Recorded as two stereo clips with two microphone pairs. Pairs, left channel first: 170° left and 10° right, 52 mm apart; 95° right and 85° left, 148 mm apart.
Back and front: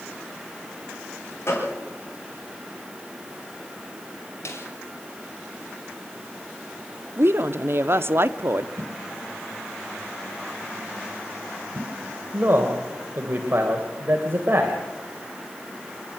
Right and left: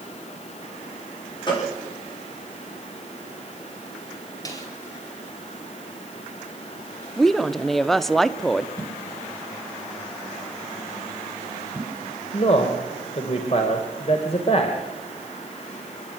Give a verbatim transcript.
We don't any of us like Pod. No, agreed Philo. That is a fact.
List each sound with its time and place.
1.5 s a gunshot: 155° right, 8 m
4.5 s a snare drum: 165° right, 4 m
7.2 s a woman speaking: 10° right, 0.7 m
8.8 s a whoosh: 25° right, 3 m
12.3 s a man speaking: 55° right, 2.5 m